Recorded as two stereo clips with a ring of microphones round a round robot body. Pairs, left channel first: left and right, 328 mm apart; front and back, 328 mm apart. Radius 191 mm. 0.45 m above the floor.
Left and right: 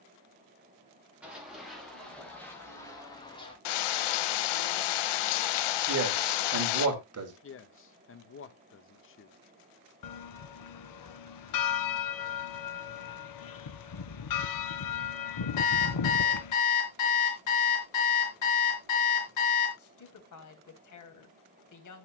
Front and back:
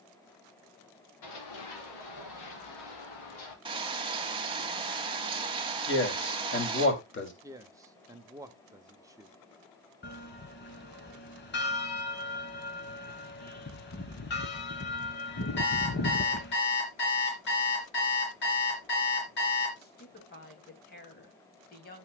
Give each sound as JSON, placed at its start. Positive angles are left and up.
{"t": 1.2, "sound": "running footsteps", "azimuth_deg": -5, "distance_m": 9.0}
{"t": 3.6, "sound": "frying", "azimuth_deg": 105, "distance_m": 0.7}
{"t": 5.9, "sound": "a man speaking", "azimuth_deg": -50, "distance_m": 3.5}
{"t": 7.4, "sound": "a man speaking", "azimuth_deg": 105, "distance_m": 1.1}
{"t": 10.0, "sound": "a bell", "azimuth_deg": 65, "distance_m": 1.2}
{"t": 15.6, "sound": "an alarm clock", "azimuth_deg": 60, "distance_m": 4.5}
{"t": 19.8, "sound": "a woman speaking", "azimuth_deg": 65, "distance_m": 3.5}